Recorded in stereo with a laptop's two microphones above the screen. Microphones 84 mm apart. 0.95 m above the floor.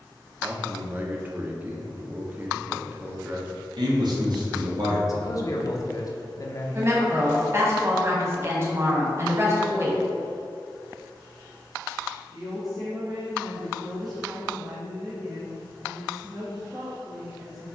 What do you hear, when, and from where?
0.4 s a man speaking: 20° right (ahead or behind), 0.6 m
3.8 s a man speaking: 60° right (ahead or behind), 1.0 m
5.1 s a man speaking: 45° left (ahead or behind), 0.7 m
6.8 s a woman speaking: 35° right (ahead or behind), 1.4 m
12.3 s a woman speaking: 50° right (ahead or behind), 1.4 m